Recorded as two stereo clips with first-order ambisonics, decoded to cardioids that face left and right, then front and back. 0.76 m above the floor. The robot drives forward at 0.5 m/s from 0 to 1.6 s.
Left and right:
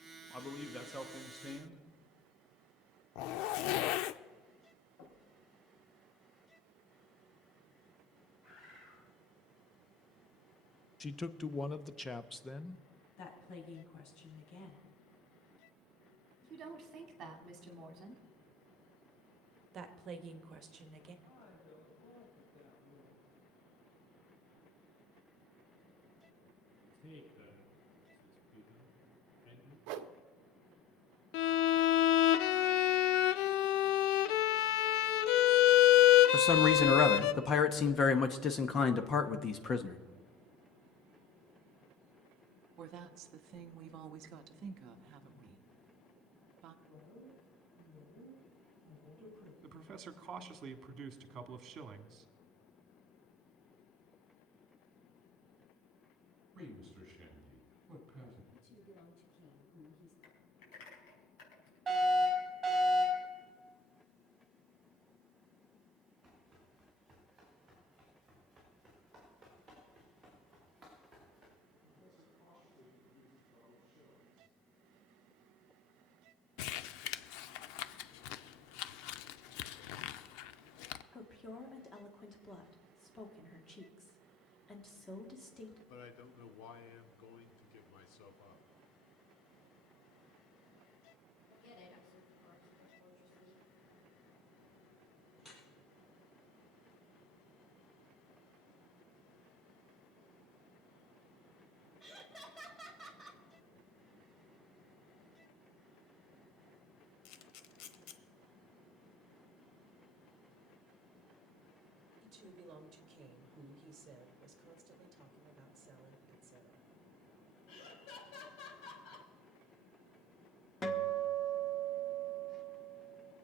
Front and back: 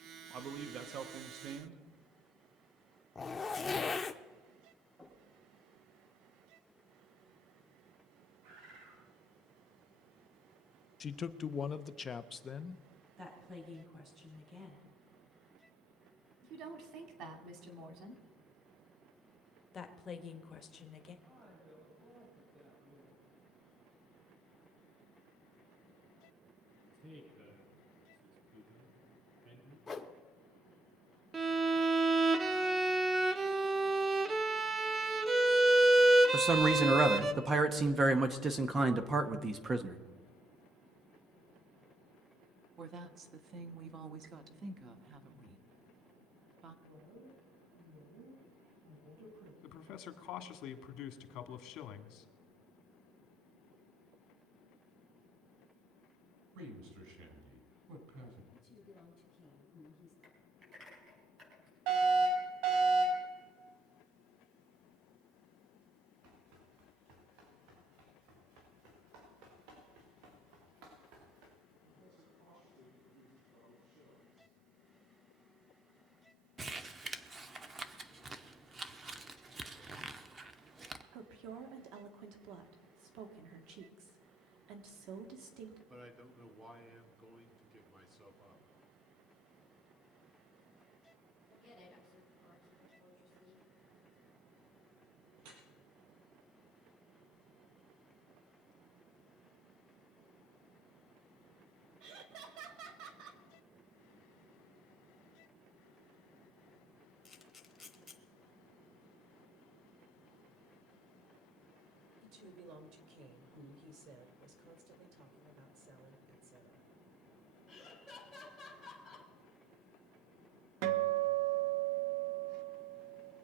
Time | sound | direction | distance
0.3 | a man speaking | 170° left | 0.8 m
3.1 | a zipper | 75° left | 0.5 m
5.0 | knocking | 100° left | 4.5 m
8.4 | a bird | 165° left | 4.5 m
11.0 | a man speaking | 25° left | 0.5 m
13.2 | a woman speaking | 110° left | 5 m
16.4 | a woman speaking | 140° right | 2.5 m
19.7 | a woman speaking | 55° right | 1.2 m
21.2 | a woman speaking | 115° left | 5.5 m
26.9 | a man speaking | 125° left | 6.5 m
29.9 | a whoosh | 75° right | 0.8 m
31.3 | a violin | 105° left | 0.6 m
36.3 | a man speaking | 125° left | 0.9 m
42.8 | a woman speaking | 125° right | 1.0 m
46.9 | a woman speaking | 170° left | 6 m
49.6 | a man speaking | 35° right | 1.3 m
56.5 | a man speaking | 155° right | 4.5 m
58.5 | a woman speaking | 105° left | 4 m
60.2 | typing on a keyboard | 110° left | 4.5 m
61.9 | a fire alarm | 165° right | 8 m
66.2 | running footsteps | 160° right | 7 m
71.7 | a man speaking | 160° left | 8.5 m
76.6 | crumpling | 105° left | 0.6 m
81.1 | a woman speaking | 165° left | 1.8 m
85.9 | a man speaking | 105° left | 1.6 m
91.5 | a woman speaking | 110° left | 4.5 m
95.4 | dripping | 170° left | 3 m
102.0 | laughter | 170° right | 1.6 m
107.2 | a camera shutter | 85° left | 1.0 m
112.2 | a woman speaking | 150° right | 2.0 m
117.7 | laughter | 100° left | 4.5 m
120.8 | a guitar | 170° left | 0.9 m